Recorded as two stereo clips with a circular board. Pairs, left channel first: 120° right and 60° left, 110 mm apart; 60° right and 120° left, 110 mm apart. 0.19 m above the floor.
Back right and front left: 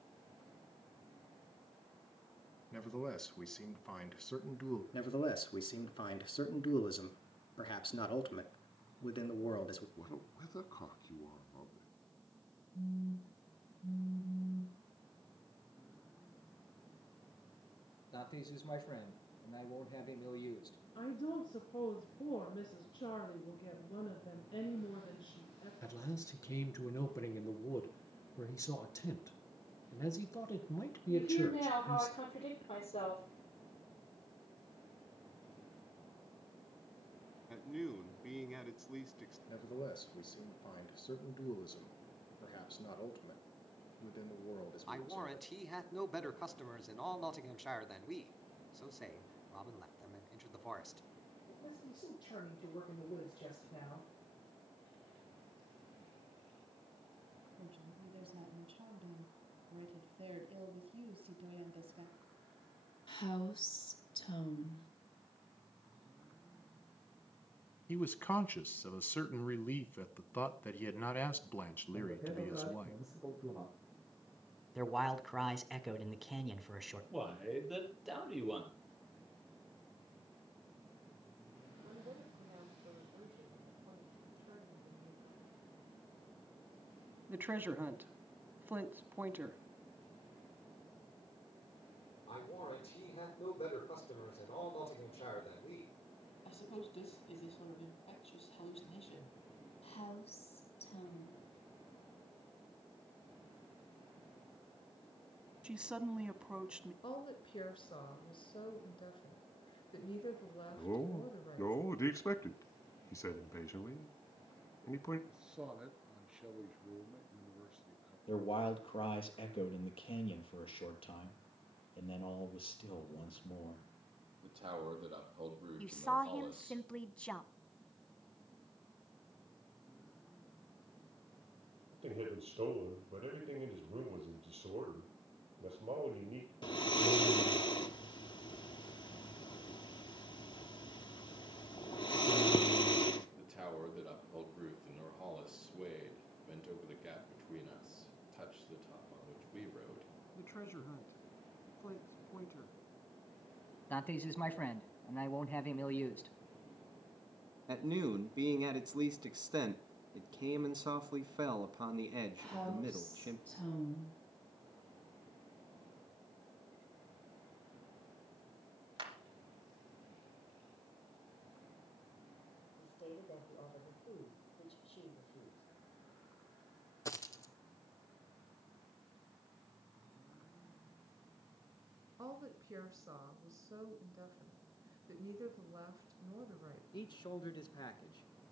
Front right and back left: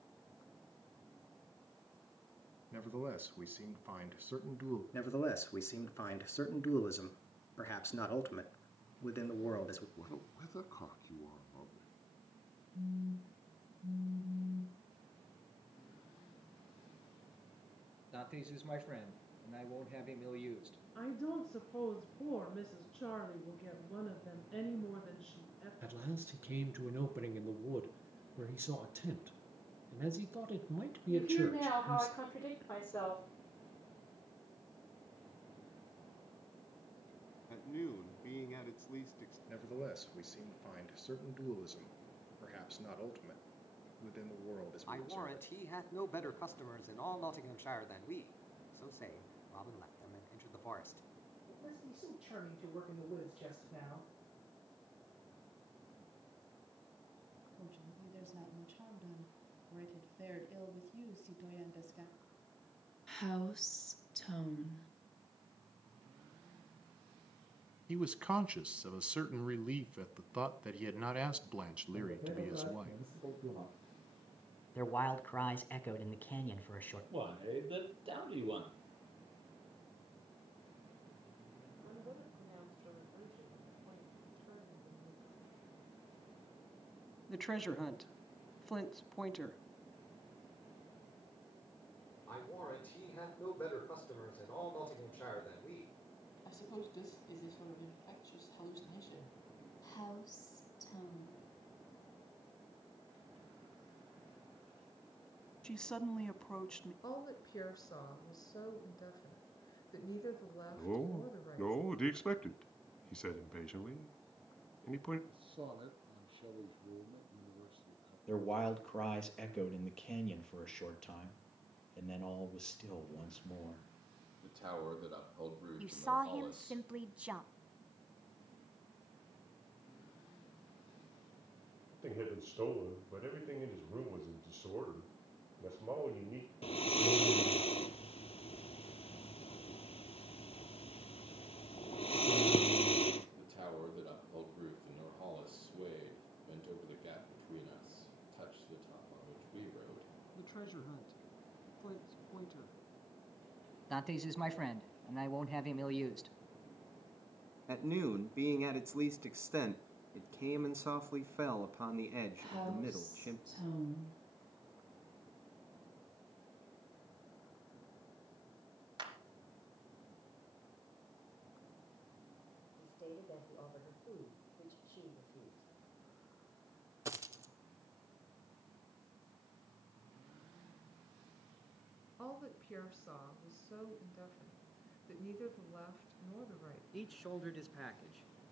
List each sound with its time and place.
2.7 s a man speaking: 160° left, 1.7 m
4.9 s a man speaking: 120° right, 2 m
10.0 s a man speaking: 100° right, 1.4 m
12.8 s a phone buzzing: 140° left, 6.5 m
18.1 s a man speaking: 160° right, 3.5 m
20.9 s a woman speaking: 145° right, 3 m
25.8 s a man speaking: 175° right, 3 m
31.1 s a woman speaking: 130° right, 8.5 m
37.5 s a man speaking: 20° right, 1.2 m
39.5 s a man speaking: 155° right, 2.5 m
44.9 s a man speaking: 35° right, 1.3 m
51.5 s a man speaking: 160° right, 6 m
57.6 s a woman speaking: 50° left, 4.5 m
63.1 s a woman speaking: 145° right, 2.5 m
67.9 s a man speaking: 170° right, 1.1 m
71.9 s a man speaking: 145° left, 8 m
74.8 s a man speaking: 30° right, 1.6 m
77.1 s a man speaking: 145° left, 5 m
81.8 s a woman speaking: 85° left, 7 m
87.3 s a woman speaking: 25° left, 1.2 m
92.3 s a man speaking: 135° right, 9.5 m
96.5 s a woman speaking: 115° right, 5.5 m
99.8 s a woman speaking: 120° right, 6.5 m
105.6 s a woman speaking: straight ahead, 1.2 m
107.0 s a woman speaking: 105° right, 2.5 m
110.8 s a man speaking: 135° right, 1.5 m
115.3 s a man speaking: 140° left, 3 m
118.3 s a man speaking: 145° right, 3.5 m
124.4 s a man speaking: 80° left, 6 m
125.8 s a woman speaking: straight behind, 1.0 m
131.9 s a man speaking: 60° left, 4.5 m
136.6 s snoring: 80° right, 1.0 m
143.4 s a man speaking: 140° left, 4.5 m
150.3 s a woman speaking: 65° right, 1.7 m
153.9 s a man speaking: 140° right, 1.1 m
157.7 s a man speaking: 65° left, 1.3 m
162.4 s a woman speaking: 165° left, 6.5 m
169.0 s a clap: 85° left, 3 m
172.8 s a woman speaking: 125° right, 6 m
177.1 s a dropped coin: straight behind, 0.8 m
182.2 s a woman speaking: 30° left, 1.9 m
186.9 s a man speaking: 150° right, 1.8 m